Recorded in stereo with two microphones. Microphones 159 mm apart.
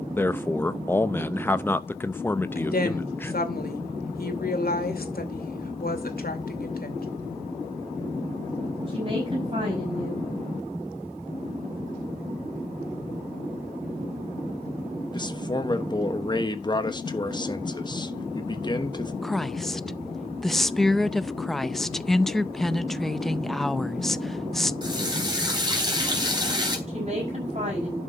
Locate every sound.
0.2 s a man speaking: 15° left (ahead or behind), 0.6 m
2.5 s a woman speaking: 70° left (ahead or behind), 2.5 m
8.9 s a woman speaking: 35° right (ahead or behind), 5 m
15.1 s a man speaking: 30° left (ahead or behind), 1.1 m
19.2 s a woman speaking: 5° left (ahead or behind), 0.5 m
24.8 s a running tap: 25° right (ahead or behind), 3 m
26.9 s a woman speaking: 45° right (ahead or behind), 7.5 m